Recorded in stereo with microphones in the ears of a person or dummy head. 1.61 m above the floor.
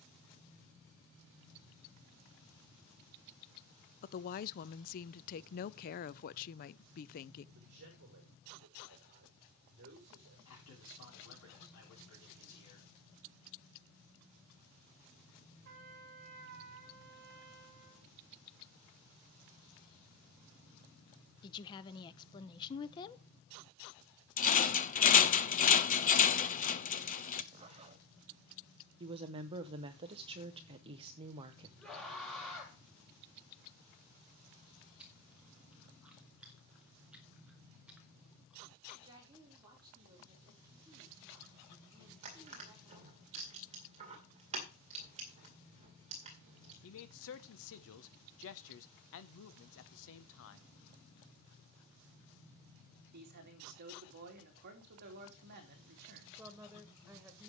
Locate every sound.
4.0 s a woman speaking: 45° left (ahead or behind), 0.5 m
7.5 s a man speaking: 45° right (ahead or behind), 4.5 m
10.4 s a man speaking: 85° left, 6.5 m
15.7 s a trumpet: 40° right (ahead or behind), 1.3 m
21.4 s a woman speaking: 25° left (ahead or behind), 0.7 m
24.4 s a rattle: 40° left (ahead or behind), 0.7 m
27.5 s a zipper: 25° right (ahead or behind), 1.4 m
29.0 s a woman speaking: 25° right (ahead or behind), 0.7 m
31.8 s a scream: centre (ahead or behind), 6.5 m
35.0 s chewing: centre (ahead or behind), 1.2 m
38.9 s a woman speaking: 20° right (ahead or behind), 5 m
42.2 s crushing: 30° right (ahead or behind), 2 m
46.8 s a man speaking: 65° left (ahead or behind), 1.1 m
53.1 s a man speaking: 50° right (ahead or behind), 2.5 m
56.4 s a woman speaking: 5° right (ahead or behind), 1.4 m